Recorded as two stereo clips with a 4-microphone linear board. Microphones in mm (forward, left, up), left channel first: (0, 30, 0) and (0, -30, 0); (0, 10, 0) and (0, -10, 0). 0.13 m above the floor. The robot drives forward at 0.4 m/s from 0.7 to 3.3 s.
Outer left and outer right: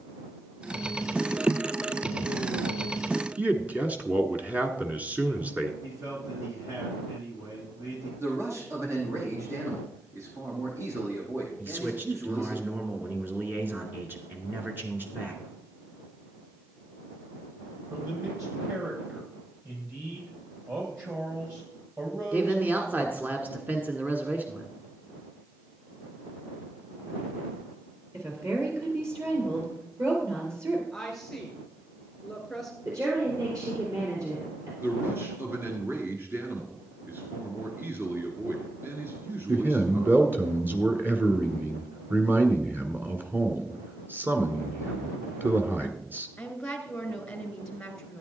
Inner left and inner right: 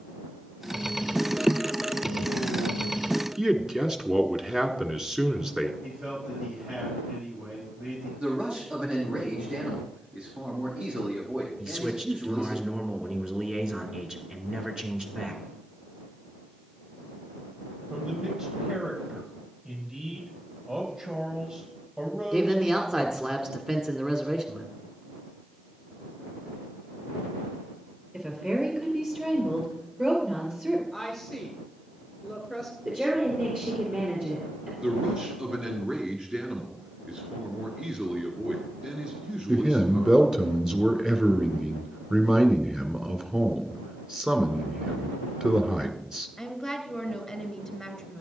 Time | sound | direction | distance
3.4 | a man speaking | 25° right (ahead or behind) | 1.3 m
5.8 | a man speaking | 70° right (ahead or behind) | 7.5 m
8.2 | a man speaking | 55° right (ahead or behind) | 5 m
11.6 | a man speaking | 35° right (ahead or behind) | 2 m
17.9 | a man speaking | 50° right (ahead or behind) | 5.5 m
22.3 | a man speaking | 30° right (ahead or behind) | 1.3 m
28.1 | a woman speaking | 55° right (ahead or behind) | 3 m
30.9 | a woman speaking | 5° left (ahead or behind) | 2 m
32.9 | a woman speaking | 60° right (ahead or behind) | 3.5 m
34.8 | a man speaking | 40° right (ahead or behind) | 1.9 m
39.5 | a man speaking | 35° right (ahead or behind) | 1.6 m
46.4 | a woman speaking | 15° left (ahead or behind) | 2 m